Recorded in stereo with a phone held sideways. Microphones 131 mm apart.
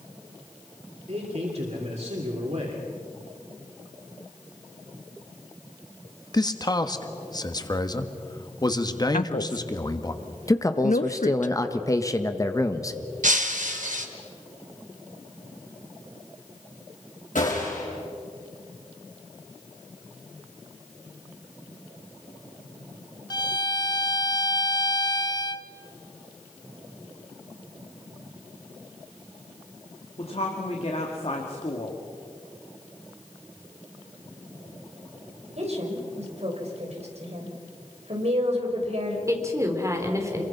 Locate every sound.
1.1 s a man speaking: 55° right (ahead or behind), 3 m
6.3 s a man speaking: 30° left (ahead or behind), 1.6 m
9.1 s a woman speaking: 75° left (ahead or behind), 0.9 m
10.5 s a man speaking: 25° left (ahead or behind), 1.5 m
13.2 s breaking glass: 80° right, 1.8 m
17.4 s a gunshot: 80° left, 7 m
23.3 s a violin: 35° left (ahead or behind), 0.8 m
30.2 s a woman speaking: 50° left (ahead or behind), 2.5 m
35.6 s a woman speaking: 55° right (ahead or behind), 5 m
39.3 s a woman speaking: 25° right (ahead or behind), 4 m